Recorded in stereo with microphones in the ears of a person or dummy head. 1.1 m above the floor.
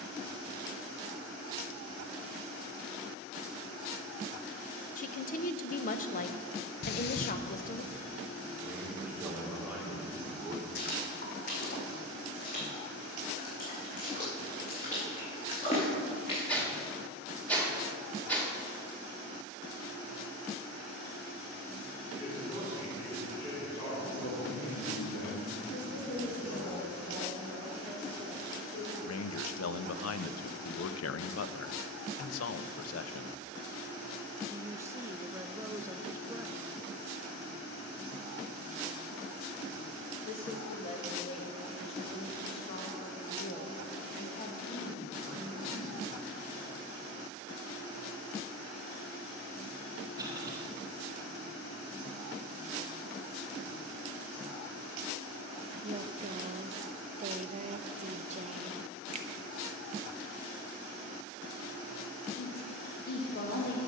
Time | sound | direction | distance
5.0 | a woman speaking | 35° left (ahead or behind) | 0.7 m
6.8 | breathing | 55° left (ahead or behind) | 0.7 m
8.6 | a man speaking | 10° right (ahead or behind) | 3 m
10.8 | footsteps | 60° left (ahead or behind) | 3.5 m
16.5 | a whoosh | 5° left (ahead or behind) | 2 m
22.1 | a man speaking | 25° left (ahead or behind) | 4.5 m
24.1 | a man speaking | 70° left (ahead or behind) | 2.0 m
25.7 | a woman speaking | 85° left | 4.5 m
29.0 | a man speaking | 70° left (ahead or behind) | 0.6 m
34.5 | a woman speaking | 20° right (ahead or behind) | 0.5 m
40.2 | a woman speaking | 30° left (ahead or behind) | 1.6 m
44.7 | a man speaking | 35° left (ahead or behind) | 2.5 m
50.2 | a cough | 20° right (ahead or behind) | 2 m
55.8 | a woman speaking | 35° right (ahead or behind) | 0.5 m
59.1 | a finger snap | 35° right (ahead or behind) | 0.6 m
62.4 | a woman speaking | 45° left (ahead or behind) | 1.7 m